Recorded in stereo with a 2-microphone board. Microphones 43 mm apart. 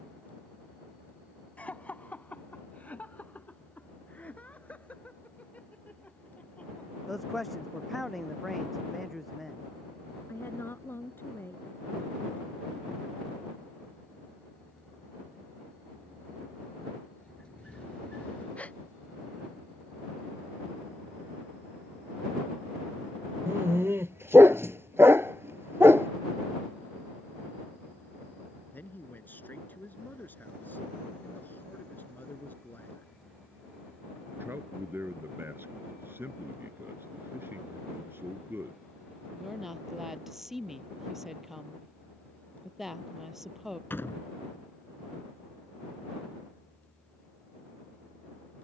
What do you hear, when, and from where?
1.6 s laughter: 35° left (ahead or behind)
7.1 s a man speaking: centre (ahead or behind)
10.3 s a woman speaking: 65° left (ahead or behind)
17.2 s a sliding door: 25° left (ahead or behind)
18.6 s a gasp: 35° left (ahead or behind)
23.5 s a dog barking: 75° right (ahead or behind)
28.7 s a man speaking: 50° left (ahead or behind)
34.4 s a man speaking: 65° right (ahead or behind)
39.3 s a woman speaking: 5° right (ahead or behind)
43.9 s a door slam: 60° left (ahead or behind)